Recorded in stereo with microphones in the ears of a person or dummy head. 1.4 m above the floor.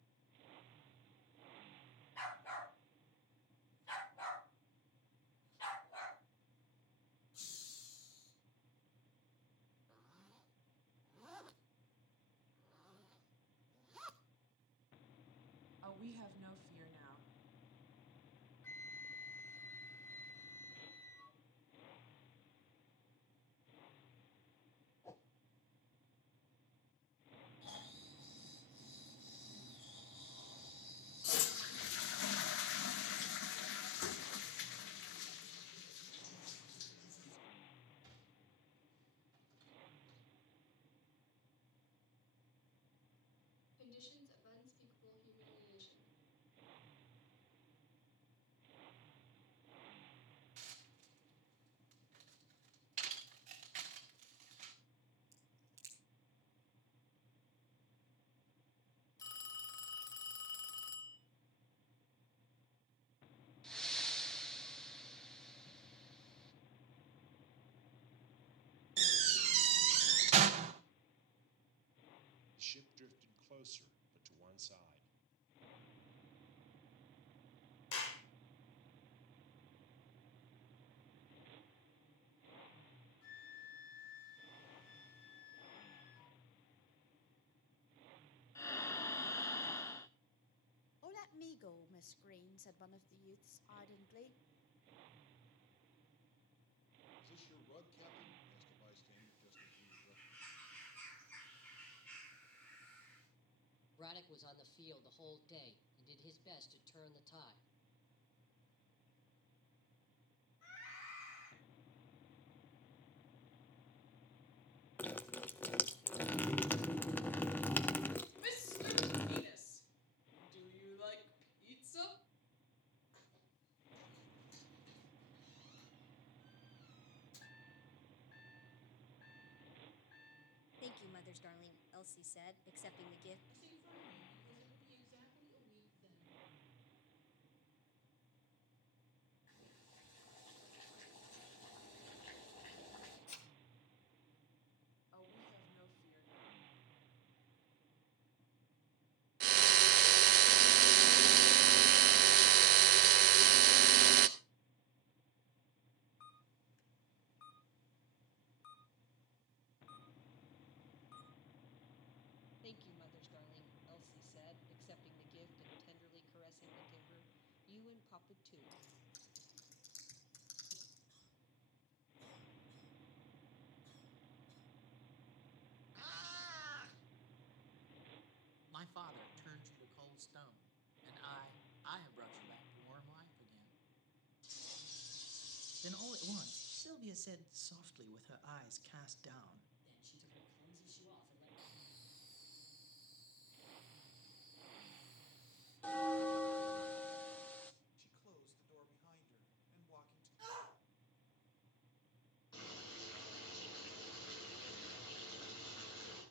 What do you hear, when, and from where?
2.1 s a dog barking: 10° left (ahead or behind), 8.5 m; by 6.2 s 20° left (ahead or behind), 11 m
7.3 s laughter: 80° left, 1.6 m
9.9 s a zipper: 5° right (ahead or behind), 0.8 m
15.8 s a woman speaking: 80° right, 2 m
18.6 s a flute: 15° left (ahead or behind), 0.8 m
25.0 s a whoosh: 15° left (ahead or behind), 0.7 m
27.6 s snoring: 70° left (ahead or behind), 5 m
31.2 s a toilet flushing: 70° left (ahead or behind), 0.7 m
38.0 s a sliding door: 25° right (ahead or behind), 6 m
43.8 s a woman speaking: 85° left, 5.5 m
50.6 s dishes clattering: 40° right (ahead or behind), 1.9 m
55.3 s a crack: 15° right (ahead or behind), 3 m
59.2 s a phone ringing: 20° left (ahead or behind), 0.8 m
63.6 s breathing: 5° left (ahead or behind), 0.9 m
69.0 s a door slam: 35° right (ahead or behind), 1.0 m
72.6 s a man speaking: 35° right (ahead or behind), 1.3 m
77.9 s a clap: 80° left, 4 m
83.2 s a flute: 75° left (ahead or behind), 6 m
88.5 s breathing: 15° left (ahead or behind), 0.7 m
91.0 s a woman speaking: 50° left (ahead or behind), 0.8 m
97.2 s a man speaking: 30° left (ahead or behind), 2.5 m
99.2 s a bird: 5° left (ahead or behind), 5 m
104.0 s a man speaking: 25° left (ahead or behind), 1.9 m
110.6 s a scream: 80° left, 7 m
115.0 s dripping: 10° left (ahead or behind), 0.5 m
118.4 s a shout: 70° left (ahead or behind), 3 m
123.1 s a squeak: 25° left (ahead or behind), 6.5 m
127.3 s a chime: 70° left (ahead or behind), 8 m
130.8 s a woman speaking: 55° left (ahead or behind), 0.8 m
133.5 s a woman speaking: 45° right (ahead or behind), 4 m
139.5 s boiling: 35° left (ahead or behind), 8.5 m
143.3 s a thud: 35° left (ahead or behind), 1.3 m
145.1 s a woman speaking: 75° left (ahead or behind), 2.5 m
149.4 s a drill: 40° right (ahead or behind), 0.7 m
156.2 s a camera shutter: 75° left (ahead or behind), 2.5 m
162.6 s a woman speaking: 30° left (ahead or behind), 1.2 m
168.7 s typing on a keyboard: 75° left (ahead or behind), 4 m
171.1 s a cough: 15° left (ahead or behind), 8 m
175.9 s a cat meowing: 10° right (ahead or behind), 1.6 m
178.7 s a man speaking: 70° right (ahead or behind), 1.1 m
184.4 s a bird: 85° left, 5 m
185.8 s a man speaking: 65° right (ahead or behind), 1.3 m
189.8 s a man speaking: 70° left (ahead or behind), 5.5 m
191.6 s laughter: 20° left (ahead or behind), 2.5 m
195.8 s a bell: 5° left (ahead or behind), 0.8 m
198.0 s a man speaking: 45° left (ahead or behind), 2.0 m
200.4 s a shout: 25° right (ahead or behind), 4.5 m
202.5 s boiling: 20° left (ahead or behind), 9 m